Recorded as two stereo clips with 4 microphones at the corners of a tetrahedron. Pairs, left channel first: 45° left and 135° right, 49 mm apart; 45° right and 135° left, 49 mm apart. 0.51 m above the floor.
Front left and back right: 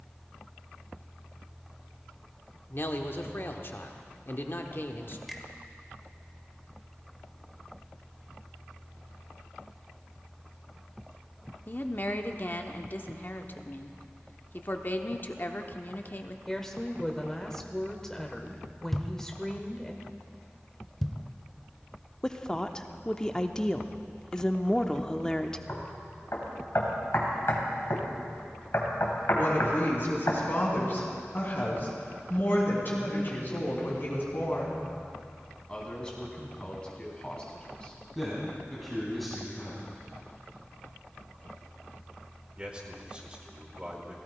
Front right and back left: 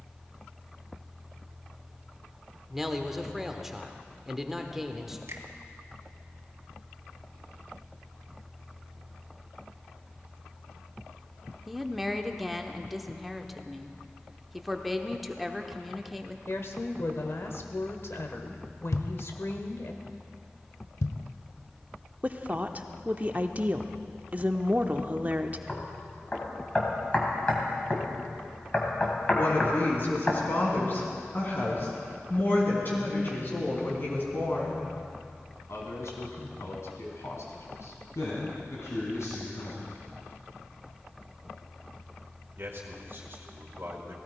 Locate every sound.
2.7 s a man speaking: 55° left, 1.1 m
5.3 s a finger snap: 135° left, 1.4 m
11.7 s a woman speaking: 50° left, 0.9 m
16.5 s a woman speaking: 35° right, 1.6 m
18.9 s a thud: 40° right, 0.8 m
22.2 s a woman speaking: 110° left, 0.7 m
25.7 s knocking: 20° left, 2.5 m
29.3 s a woman speaking: straight ahead, 4 m
35.7 s a man speaking: 25° right, 3.5 m
38.1 s a man speaking: 40° right, 3 m
42.6 s a man speaking: 165° left, 1.8 m